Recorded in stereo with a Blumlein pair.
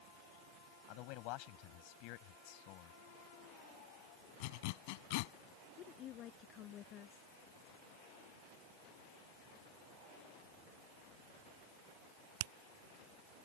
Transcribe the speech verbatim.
On the way to Washington, his spirit had soared. Wouldn't you like to come with us?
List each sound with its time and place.
0.9 s a man speaking: 45° left
4.4 s a zipper: 45° left
5.8 s a woman speaking: 30° left
12.4 s a finger snap: 50° right